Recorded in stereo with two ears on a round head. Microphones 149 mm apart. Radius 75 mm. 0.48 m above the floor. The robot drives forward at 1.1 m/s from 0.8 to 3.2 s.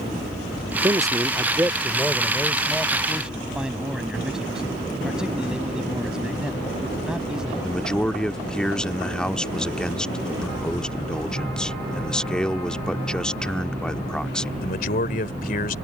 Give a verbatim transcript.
Famous mean a depth of more than a very small proportion of fine ore in their mixtures, particularly when the ore is magnetic, not easily. The majority of peers in the House was against the proposed indulgence, and the scale was but just turned by the proxy. The majority of peers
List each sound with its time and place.
0.8 s a man speaking: 20° right (ahead or behind); by 7.5 s 5° right (ahead or behind)
7.6 s a man speaking: 5° left (ahead or behind)
14.6 s a man speaking: 55° left (ahead or behind)